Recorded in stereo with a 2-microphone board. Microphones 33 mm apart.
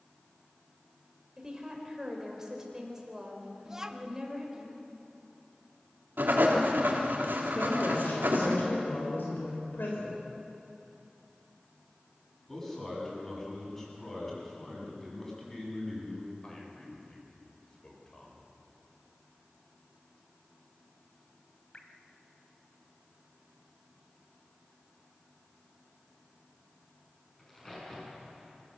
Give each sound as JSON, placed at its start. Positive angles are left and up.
{"t": 1.4, "sound": "a woman speaking", "side_deg": -10, "distance_m": 4.5}
{"t": 3.6, "sound": "a child speaking", "side_deg": -10, "distance_m": 1.4}
{"t": 6.2, "sound": "writing", "side_deg": -80, "distance_m": 3.5}
{"t": 7.5, "sound": "a woman speaking", "side_deg": 75, "distance_m": 4.0}
{"t": 12.5, "sound": "a man speaking", "side_deg": 15, "distance_m": 7.5}
{"t": 16.4, "sound": "a man speaking", "side_deg": 20, "distance_m": 5.0}
{"t": 21.7, "sound": "dripping", "side_deg": 40, "distance_m": 1.9}
{"t": 27.4, "sound": "a crack", "side_deg": 15, "distance_m": 7.0}